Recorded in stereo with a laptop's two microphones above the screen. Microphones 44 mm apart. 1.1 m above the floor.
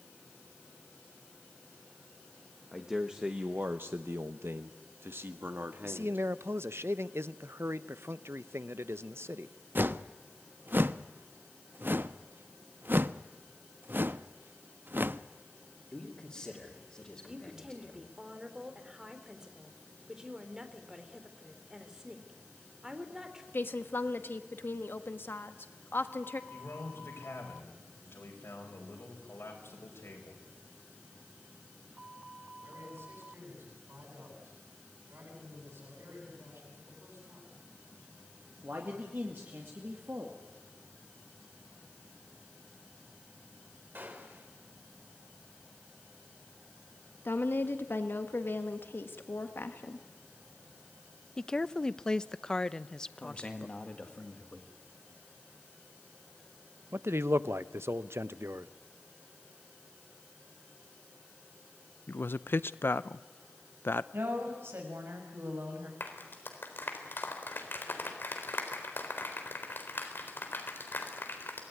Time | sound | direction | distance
2.7 | a man speaking | 5° right (ahead or behind) | 1.1 m
5.8 | a man speaking | 75° right (ahead or behind) | 0.7 m
9.8 | a whoosh | 55° right (ahead or behind) | 0.6 m
15.9 | a man speaking | 25° left (ahead or behind) | 2.5 m
17.2 | a woman speaking | 15° right (ahead or behind) | 3.5 m
23.5 | a woman speaking | 60° left (ahead or behind) | 1.2 m
26.5 | a man speaking | 80° left | 5 m
32.6 | a man speaking | 60° right (ahead or behind) | 8.5 m
38.6 | a man speaking | 60° right (ahead or behind) | 2 m
43.9 | a gunshot | 50° right (ahead or behind) | 3 m
47.2 | a woman speaking | 60° left (ahead or behind) | 1.6 m
51.4 | a woman speaking | 15° left (ahead or behind) | 0.8 m
53.2 | a man speaking | 30° left (ahead or behind) | 1.8 m
56.9 | a man speaking | 75° right (ahead or behind) | 0.7 m
62.1 | a man speaking | 55° left (ahead or behind) | 0.6 m
64.1 | a woman speaking | 75° right (ahead or behind) | 6.5 m
66.0 | a clap | 50° left (ahead or behind) | 4 m